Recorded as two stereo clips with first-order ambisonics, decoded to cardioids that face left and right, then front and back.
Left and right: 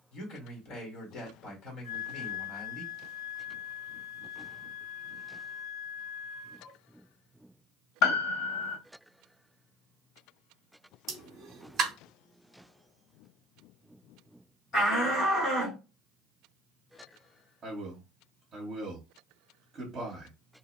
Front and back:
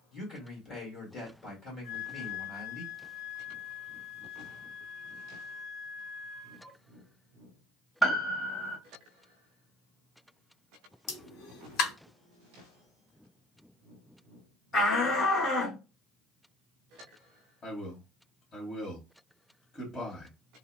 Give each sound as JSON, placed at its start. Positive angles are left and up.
{"t": 0.1, "sound": "a man speaking", "azimuth_deg": 60, "distance_m": 1.3}
{"t": 1.8, "sound": "a flute", "azimuth_deg": 65, "distance_m": 1.2}
{"t": 8.0, "sound": "a piano", "azimuth_deg": 80, "distance_m": 1.3}
{"t": 11.1, "sound": "a pop", "azimuth_deg": -35, "distance_m": 0.8}
{"t": 14.7, "sound": "a shout", "azimuth_deg": 60, "distance_m": 1.2}
{"t": 17.6, "sound": "a man speaking", "azimuth_deg": -45, "distance_m": 1.1}